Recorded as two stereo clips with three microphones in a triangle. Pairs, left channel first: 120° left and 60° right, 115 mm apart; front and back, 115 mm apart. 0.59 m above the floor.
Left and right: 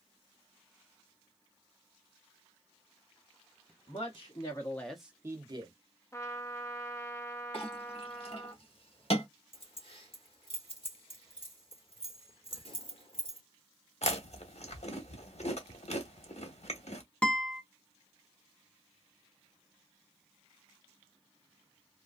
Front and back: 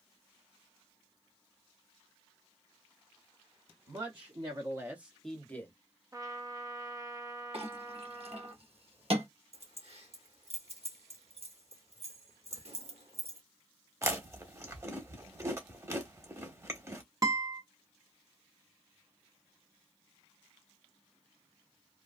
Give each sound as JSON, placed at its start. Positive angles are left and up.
{"t": 3.9, "sound": "a man speaking", "azimuth_deg": 140, "distance_m": 1.2}
{"t": 6.1, "sound": "a trumpet", "azimuth_deg": 160, "distance_m": 0.5}
{"t": 7.5, "sound": "a clink", "azimuth_deg": 155, "distance_m": 0.9}
{"t": 9.5, "sound": "keys jangling", "azimuth_deg": 155, "distance_m": 1.2}
{"t": 14.0, "sound": "chewing", "azimuth_deg": 115, "distance_m": 0.9}
{"t": 17.2, "sound": "a guitar", "azimuth_deg": -170, "distance_m": 0.7}